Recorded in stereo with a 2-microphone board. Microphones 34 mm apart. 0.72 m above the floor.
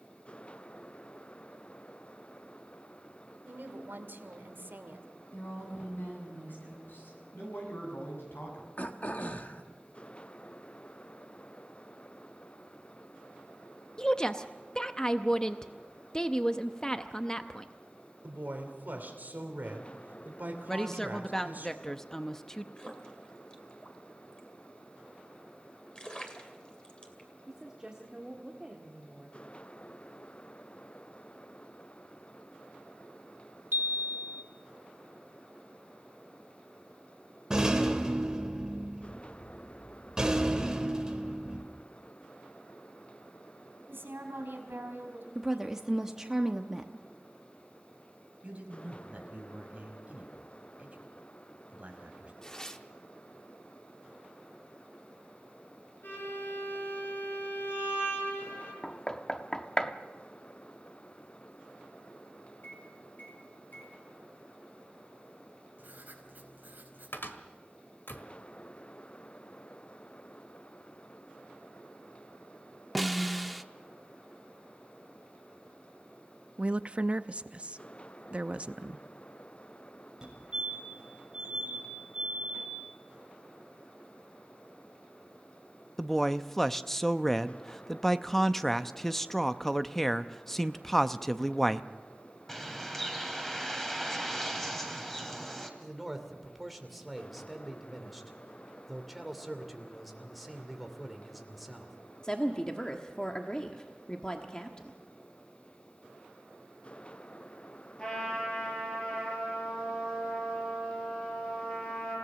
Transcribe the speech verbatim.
He knew but one tune and sang it. You're all going mad in these house. Knew what you were going to talk about. You just, that I wouldn't. Davy was emphatic on that point. The boy flushed so red that by Reddy circled about the victors almost two... He says Jessica won't look at it anymore. The ceremony of burial... Your brother is the most charming of men. You didn't know that you were a guinea pig, did you? Black actors. We looked for nervousness. There was none. The boy flushed so red that by contrast his straw-colored hair seemed positively white. To the north, the proportion of slaves steadily diminished, though chattel servitude was on the same legal footing as in the south. Seven feet of earth for a grave, replied the captain.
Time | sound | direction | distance
3.5 | a woman speaking | 70° right (ahead or behind) | 2 m
5.3 | a woman speaking | 65° left (ahead or behind) | 7 m
7.3 | a man speaking | 80° left | 7 m
8.8 | throat clearing | 50° left (ahead or behind) | 1.3 m
14.0 | a woman speaking | 20° left (ahead or behind) | 0.6 m
18.2 | a man speaking | 55° right (ahead or behind) | 3 m
20.7 | a woman speaking | 10° left (ahead or behind) | 0.8 m
22.8 | a splash | 25° left (ahead or behind) | 2.5 m
27.5 | a woman speaking | 15° right (ahead or behind) | 1.7 m
33.7 | a chime | 75° right (ahead or behind) | 0.8 m
37.5 | a rattle | 15° right (ahead or behind) | 1.8 m
43.9 | a woman speaking | 85° right | 4 m
45.4 | a woman speaking | 10° right (ahead or behind) | 0.9 m
48.4 | a man speaking | 35° right (ahead or behind) | 4.5 m
52.4 | tearing paper | 20° left (ahead or behind) | 0.9 m
56.0 | a violin | 85° left | 6 m
58.8 | knocking | 20° left (ahead or behind) | 0.9 m
62.6 | a microwave | 55° left (ahead or behind) | 4.5 m
65.8 | writing | 50° right (ahead or behind) | 5 m
67.1 | a cupboard door | 90° left | 1.5 m
73.0 | a snare drum | centre (ahead or behind) | 0.7 m
76.6 | a woman speaking | 35° right (ahead or behind) | 0.6 m
80.2 | a fire alarm | 20° right (ahead or behind) | 7 m
86.0 | a man speaking | 5° left (ahead or behind) | 0.6 m
92.5 | a bird | 10° left (ahead or behind) | 2 m
95.8 | a man speaking | centre (ahead or behind) | 2.5 m
102.2 | a woman speaking | 25° left (ahead or behind) | 1.2 m
108.0 | a trumpet | 25° left (ahead or behind) | 7.5 m